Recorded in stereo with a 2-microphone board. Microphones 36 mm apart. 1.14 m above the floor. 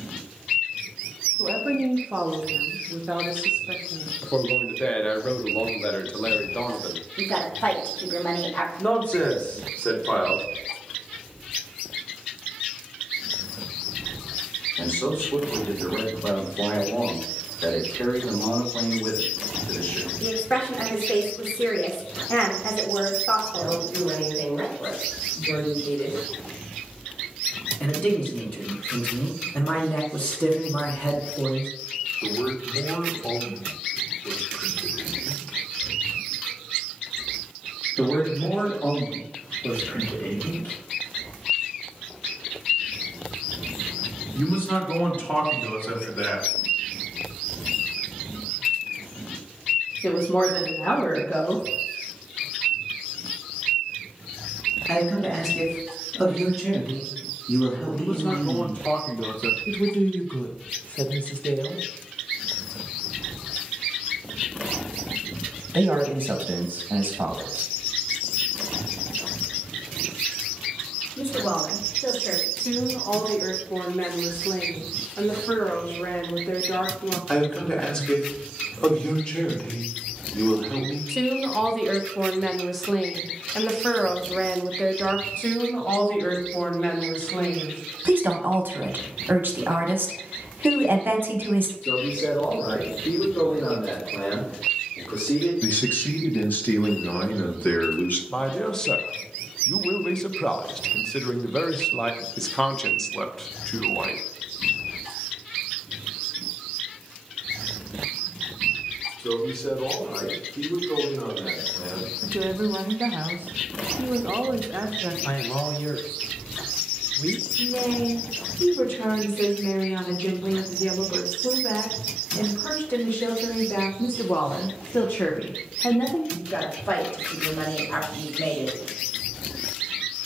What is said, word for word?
Whoever knew followed him without us suspecting it. Before going to bed, I wrote a long letter to Larry Donovan. You've got to fight to keep your money apart. Nonsense, said File. And so swiftly did the Red Cloud fly along that it carried the monoplane with it to the ship. The expression of his face was serious and, as it were, thoughtful. Don't do anything reckless, Jordan pleaded. And a dignity entered into me, and my neck was stiffened, my head poised. The word more only was printed. The word more only was printed in ink. You must not go on talking to us after that. It was more than an hour ago. I have come to ask if, of your charity, you will help me. You must not go on talking to us after that. It would do you good, said Missus Dale. They are in substance as follows. Mister Wellman, yes, sir. Soon all the earthborn men were slain, and the furrows ran with their dark blood. I have come to ask if, of your charity, you will help me. Soon all the earthborn men were slain, and the furrows ran with their dark. Soon all the earthborn men were slain. Please don't alter it, urged the artist, who, advancing to his. So he said, all right, he would go in on that plan, and proceeded. They succeeded in stealing nine of their loose. My dear sir, you will be surprised, considering the very slight his conscience slept too away. So he said, all right, he would go in on that plan. To everyone in the house, he was always absent by long years. We? Nay, he returned, says Mariana Jimbling as the yellow birds flew back, and perched in the sheltering back. Mister Wallen, still chirpy, had nothing. You've got to fight to keep your money after you've made it.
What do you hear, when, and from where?
1.4 s a woman speaking: 30° right (ahead or behind), 0.7 m
4.2 s a man speaking: 30° left (ahead or behind), 0.6 m
7.2 s a woman speaking: 45° left (ahead or behind), 1.5 m
8.8 s a man speaking: 45° left (ahead or behind), 1.2 m
14.8 s a man speaking: 75° left (ahead or behind), 1.7 m
20.2 s a woman speaking: 60° left (ahead or behind), 1.3 m
23.5 s a woman speaking: 60° left (ahead or behind), 2.5 m
27.8 s a man speaking: 50° left (ahead or behind), 1.1 m
32.2 s a man speaking: 55° left (ahead or behind), 1.2 m
38.0 s a man speaking: 85° left, 1.8 m
44.3 s a man speaking: 45° left (ahead or behind), 2 m
50.0 s a woman speaking: 55° left (ahead or behind), 1.1 m
54.9 s a man speaking: 10° left (ahead or behind), 1.8 m
57.9 s a man speaking: 75° left (ahead or behind), 0.9 m
59.7 s a woman speaking: 45° left (ahead or behind), 0.6 m
65.7 s a man speaking: 65° right (ahead or behind), 1.1 m
71.2 s a woman speaking: 60° left (ahead or behind), 2 m
72.6 s a woman speaking: 80° left, 1.2 m
77.3 s a man speaking: 30° left (ahead or behind), 1.4 m
81.1 s a woman speaking: centre (ahead or behind), 0.6 m
85.4 s a woman speaking: 55° left (ahead or behind), 1.4 m
88.0 s a woman speaking: 65° right (ahead or behind), 0.9 m
91.8 s a man speaking: 75° left (ahead or behind), 2.5 m
95.6 s a man speaking: 55° left (ahead or behind), 0.9 m
98.3 s a man speaking: 20° left (ahead or behind), 0.5 m
102.4 s a man speaking: 10° left (ahead or behind), 0.5 m
109.2 s a man speaking: 15° left (ahead or behind), 2 m
112.2 s a woman speaking: 65° right (ahead or behind), 0.6 m
115.2 s a man speaking: 85° left, 0.7 m
117.6 s a woman speaking: 70° left (ahead or behind), 1.4 m
124.0 s a woman speaking: 80° left, 0.5 m
126.4 s a woman speaking: 75° left (ahead or behind), 1.9 m